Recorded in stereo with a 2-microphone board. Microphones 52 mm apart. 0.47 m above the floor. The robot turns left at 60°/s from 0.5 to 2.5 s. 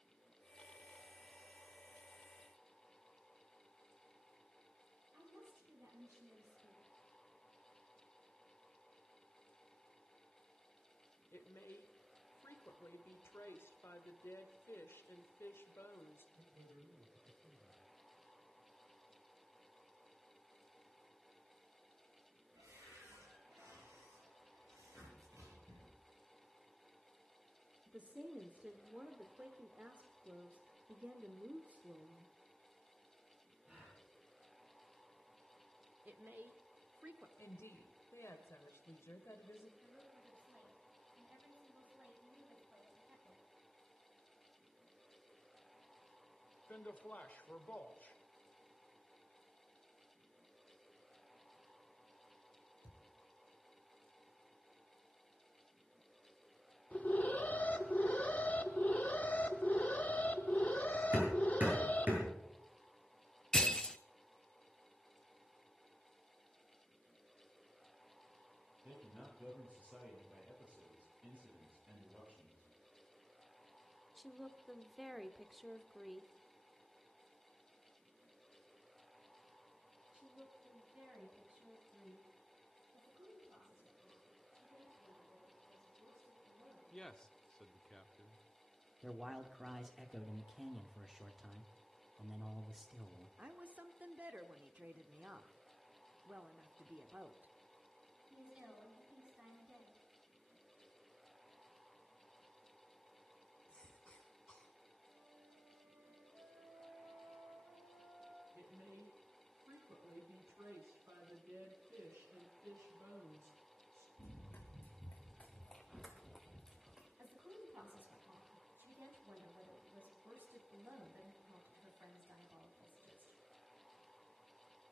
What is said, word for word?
I must be that missionary spirit. It may frequently be traced by the dead fish and fish bones. The scene said one of the quaking afterglows began to move slowly. It may frequently. Indeed. Beata, scusa, visit. Send a flash for Balch. They did not govern society by episodes, incidents, and eruptions. She looked the very picture of grief. She looked the very picture of grief. Yes, said the captain. Their wild cries echoed in the canyon for a short time, and then all was still. I was something better when he traded me off. Well enough to be a boat. He is ill and he thinks I'm dead. It may frequently be traced by the dead fish and fish bones. As the cleaning process went on, she began to wonder whether it was worsted alone that had prompted her friend's diabolical visits.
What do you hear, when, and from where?
5.1 s a woman speaking: 75° right (ahead or behind), 9.5 m
11.3 s a woman speaking: 50° left (ahead or behind), 1.5 m
16.4 s a man speaking: 65° right (ahead or behind), 5.5 m
22.6 s a cupboard door: 80° right, 6.5 m
27.9 s a woman speaking: 25° right (ahead or behind), 1.1 m
33.6 s a gasp: 20° right (ahead or behind), 5.5 m
36.0 s a woman speaking: 35° right (ahead or behind), 1.1 m
37.4 s a woman speaking: 60° left (ahead or behind), 1.5 m
39.8 s a woman speaking: 30° right (ahead or behind), 4 m
46.7 s a man speaking: 30° left (ahead or behind), 1.6 m
52.8 s a thud: 20° right (ahead or behind), 4.5 m
56.9 s an alarm: 30° left (ahead or behind), 0.9 m
61.1 s hammering: 35° right (ahead or behind), 8 m
63.5 s breaking glass: 15° left (ahead or behind), 0.7 m
68.8 s a man speaking: 25° right (ahead or behind), 8 m
74.2 s a woman speaking: centre (ahead or behind), 0.9 m
80.1 s a woman speaking: 20° right (ahead or behind), 4 m
82.9 s a woman speaking: 70° right (ahead or behind), 7.5 m
86.9 s a man speaking: 15° left (ahead or behind), 0.7 m
89.0 s a man speaking: 10° right (ahead or behind), 0.9 m
93.4 s a woman speaking: 30° right (ahead or behind), 0.8 m
98.3 s a woman speaking: 20° right (ahead or behind), 4.5 m
103.7 s a cough: 20° left (ahead or behind), 3.5 m
105.1 s a flute: 40° right (ahead or behind), 4 m
108.5 s a woman speaking: 65° right (ahead or behind), 5 m
114.2 s running footsteps: 50° left (ahead or behind), 3 m; by 117.1 s 20° right (ahead or behind), 2.5 m
117.2 s a woman speaking: 40° right (ahead or behind), 3.5 m